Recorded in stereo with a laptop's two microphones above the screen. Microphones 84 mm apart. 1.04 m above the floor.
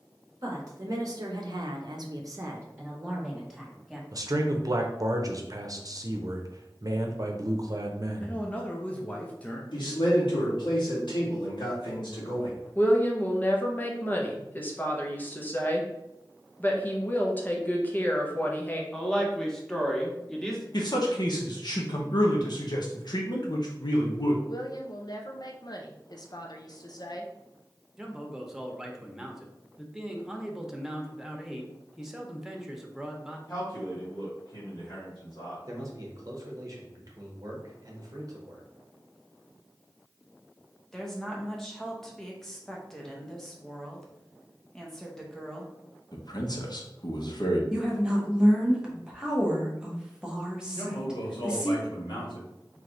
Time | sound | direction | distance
0.4 | a woman speaking | 40° right (ahead or behind) | 1.3 m
4.1 | a man speaking | 50° right (ahead or behind) | 0.7 m
8.2 | a man speaking | 15° left (ahead or behind) | 0.5 m
9.7 | a man speaking | 75° left (ahead or behind) | 2.5 m
12.8 | a woman speaking | 25° left (ahead or behind) | 0.7 m
18.9 | a woman speaking | 5° left (ahead or behind) | 1.1 m
20.7 | a man speaking | 60° left (ahead or behind) | 0.6 m
24.5 | a woman speaking | 55° left (ahead or behind) | 0.6 m
28.0 | a man speaking | 10° right (ahead or behind) | 0.9 m
33.5 | a man speaking | 60° left (ahead or behind) | 2 m
35.7 | a man speaking | 45° right (ahead or behind) | 1.1 m
40.9 | a woman speaking | 5° left (ahead or behind) | 0.7 m
46.1 | a man speaking | 55° left (ahead or behind) | 1.0 m
47.7 | a woman speaking | 10° right (ahead or behind) | 0.9 m
50.8 | a man speaking | 75° left (ahead or behind) | 1.9 m